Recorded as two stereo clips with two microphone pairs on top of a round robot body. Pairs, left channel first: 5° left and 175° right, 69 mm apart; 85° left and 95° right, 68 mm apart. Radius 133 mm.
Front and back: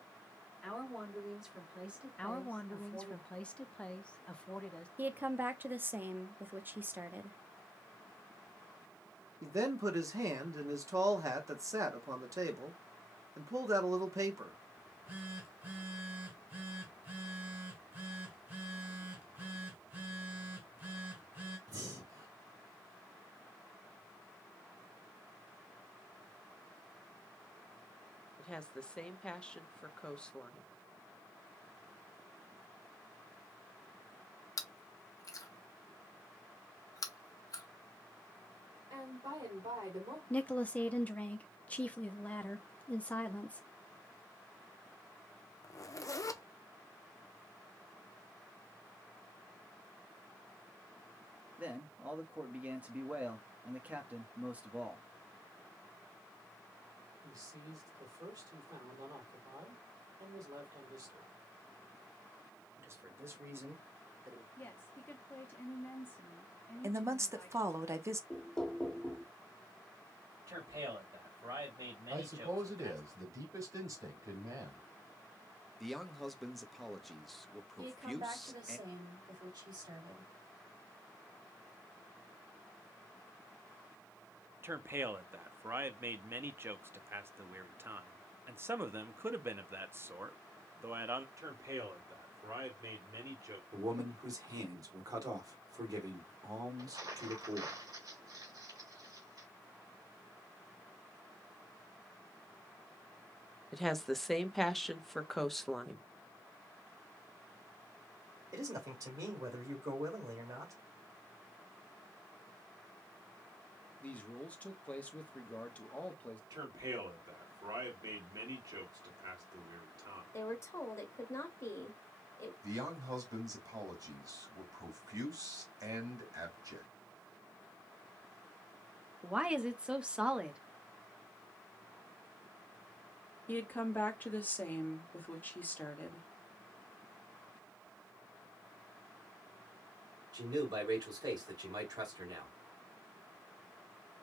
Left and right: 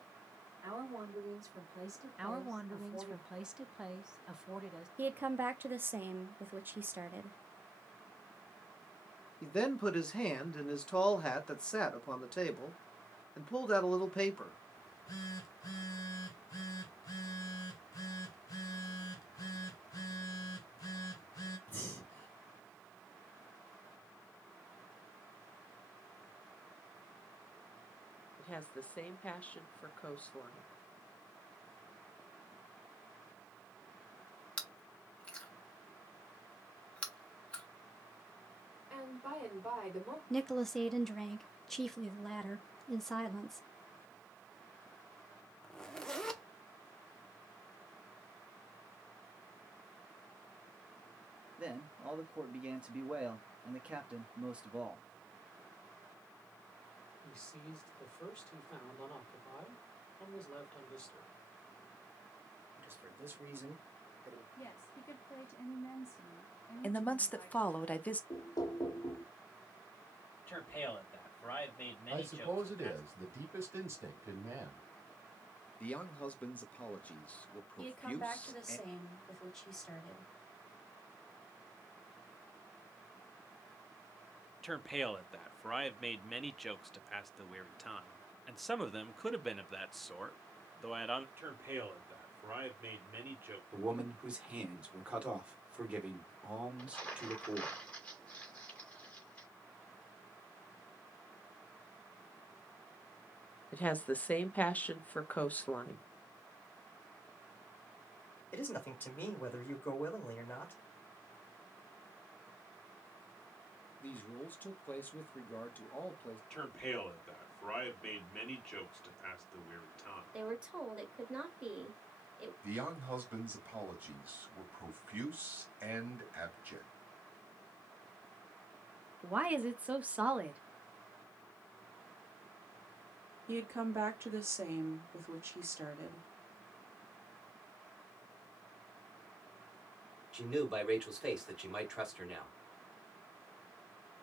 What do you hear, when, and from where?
0.6 s a woman speaking: 70° right, 2.0 m; by 3.2 s 125° right, 2 m
2.2 s a woman speaking: 30° right, 0.8 m
5.0 s a woman speaking: 120° right, 0.9 m
9.4 s a man speaking: 160° left, 1.0 m
14.8 s a phone buzzing: 120° left, 1.3 m
21.7 s breathing: 145° left, 2 m
28.4 s a woman speaking: 35° left, 0.9 m
34.6 s chewing: 15° left, 1.3 m
38.9 s a woman speaking: 170° right, 3 m
40.3 s a woman speaking: straight ahead, 0.7 m
45.6 s a zipper: 5° left, 0.8 m
51.6 s a man speaking: 115° right, 1.1 m
57.2 s a man speaking: 160° left, 2.5 m
62.8 s a man speaking: 130° right, 1.8 m
64.6 s a woman speaking: 40° left, 1.2 m
66.8 s a woman speaking: 150° left, 0.9 m
68.3 s knocking: 75° left, 0.7 m
70.5 s a man speaking: 150° left, 2.5 m
72.1 s a man speaking: 140° right, 2.5 m
75.8 s a man speaking: 55° left, 1.0 m
77.8 s a woman speaking: 170° left, 2.5 m
84.6 s a man speaking: straight behind, 0.7 m
91.4 s a man speaking: 140° right, 2 m
93.7 s a man speaking: 160° right, 2 m
96.8 s crumpling: 160° left, 3 m
103.7 s a woman speaking: 60° left, 0.9 m
108.5 s a man speaking: 150° left, 2 m
114.0 s a man speaking: 40° left, 1.0 m
116.5 s a man speaking: 165° left, 2.5 m
120.3 s a woman speaking: 25° right, 1.7 m
122.6 s a man speaking: 155° right, 3 m
129.2 s a woman speaking: 95° right, 0.9 m
133.5 s a woman speaking: 50° right, 1.7 m
140.3 s a man speaking: 170° right, 2.5 m